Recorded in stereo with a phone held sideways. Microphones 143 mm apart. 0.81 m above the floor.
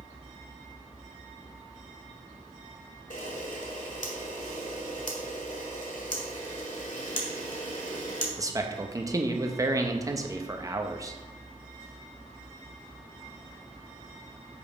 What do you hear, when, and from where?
3.1 s a camera shutter: 70° left (ahead or behind), 1.6 m
8.4 s a man speaking: 25° right (ahead or behind), 0.7 m